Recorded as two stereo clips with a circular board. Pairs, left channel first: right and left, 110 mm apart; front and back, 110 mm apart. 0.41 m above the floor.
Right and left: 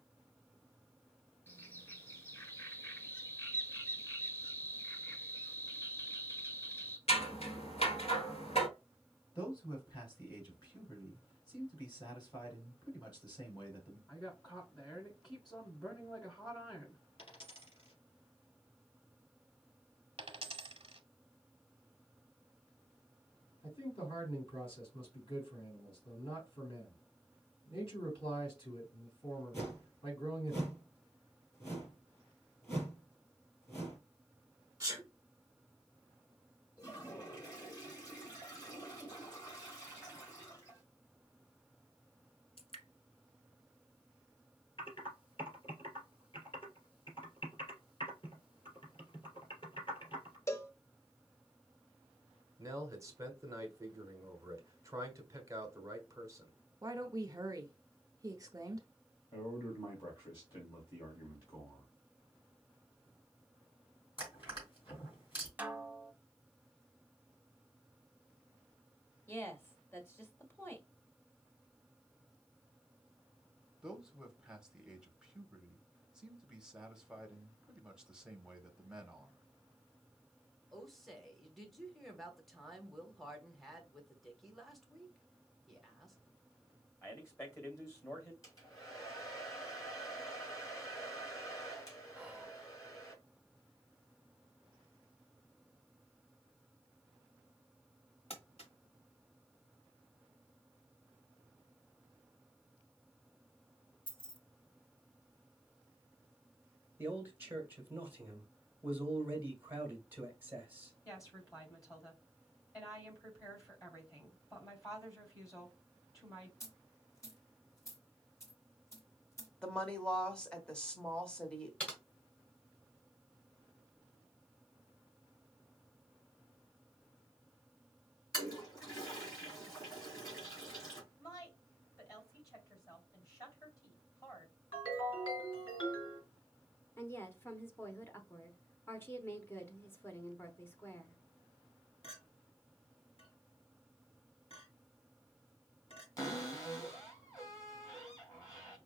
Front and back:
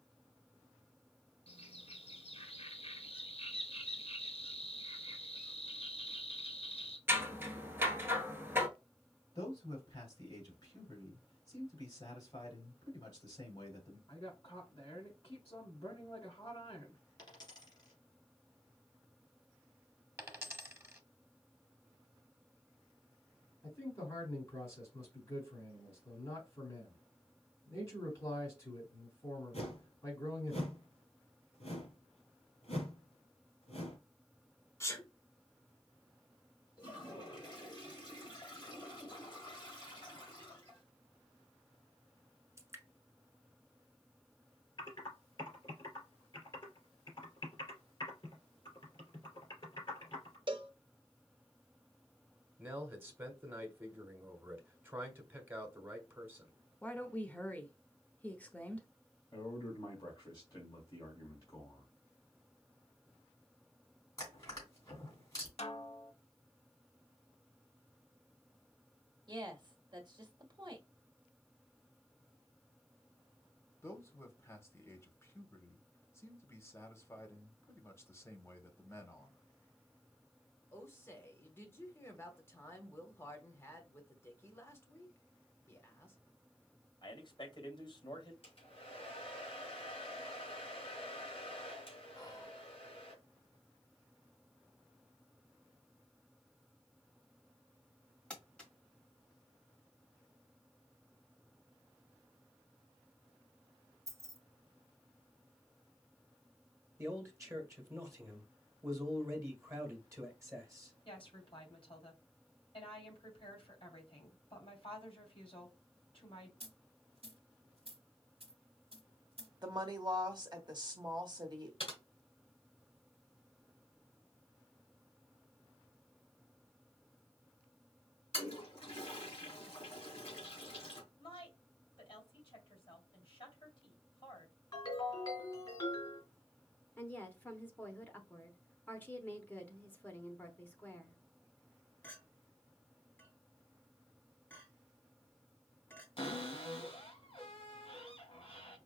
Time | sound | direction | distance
1.5 | a bird | 20° right | 1.1 m
7.1 | scissors | 110° right | 1.3 m
9.3 | a man speaking | 50° right | 3 m
14.1 | a woman speaking | 45° right | 3 m
17.2 | a dropped coin | 50° right | 1.9 m
20.2 | a dropped coin | 110° left | 0.8 m
23.6 | a man speaking | 55° right | 3 m
29.5 | a whoosh | 25° right | 2.5 m
34.8 | a sneeze | 45° left | 1.0 m
36.8 | a toilet flushing | 45° right | 2.5 m
42.6 | dripping | 115° right | 1.0 m
44.8 | typing on a keyboard | 50° right | 2.5 m
50.5 | a cowbell | 150° right | 0.5 m
52.6 | a man speaking | 125° left | 1.2 m
56.8 | a woman speaking | 65° left | 0.9 m
59.3 | a man speaking | 50° right | 2 m
64.2 | crushing | 55° right | 3 m
65.6 | a snare drum | 15° left | 0.6 m
69.3 | a woman speaking | 150° right | 1.3 m
73.8 | a man speaking | 20° left | 1.0 m
80.7 | a woman speaking | straight ahead | 1.2 m
87.0 | a man speaking | 35° right | 2 m
88.4 | a hair dryer | 30° right | 2.5 m
92.2 | whispering | 20° left | 0.9 m
98.3 | crumpling | 80° right | 1.3 m
104.1 | keys jangling | 120° right | 1.5 m
107.0 | a man speaking | 150° left | 1.3 m
111.0 | a woman speaking | 35° right | 3 m
116.6 | a dropped coin | 150° right | 1.1 m
119.6 | a woman speaking | 165° right | 1.3 m
121.8 | typing on a keyboard | 10° right | 1.7 m
128.3 | a toilet flushing | 30° right | 3.5 m
131.2 | a woman speaking | 35° right | 3 m
134.7 | a ringtone | 50° right | 2.5 m
137.0 | a woman speaking | 50° right | 0.8 m
142.0 | a clink | 70° right | 1.5 m
146.2 | a cupboard door | 30° right | 2.5 m